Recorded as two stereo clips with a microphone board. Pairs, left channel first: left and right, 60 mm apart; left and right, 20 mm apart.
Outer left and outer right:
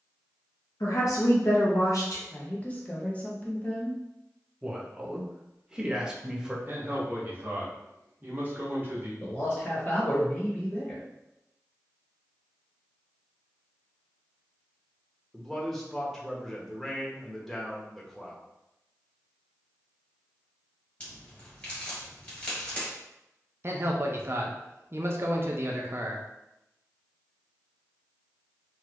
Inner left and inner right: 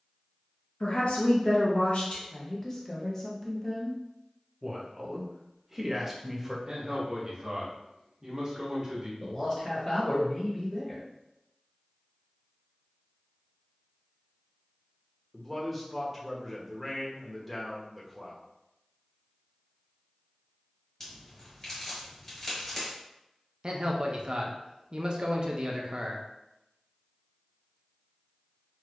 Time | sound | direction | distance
0.8 | a woman speaking | 65° left (ahead or behind) | 0.8 m
2.3 | a woman speaking | 25° left (ahead or behind) | 0.7 m
4.6 | a man speaking | 10° right (ahead or behind) | 0.7 m
6.7 | a man speaking | 30° right (ahead or behind) | 1.1 m
9.2 | a man speaking | 25° left (ahead or behind) | 1.1 m
15.3 | a man speaking | 5° left (ahead or behind) | 0.8 m
21.0 | a crack | 25° left (ahead or behind) | 1.7 m
23.6 | a man speaking | 40° right (ahead or behind) | 0.6 m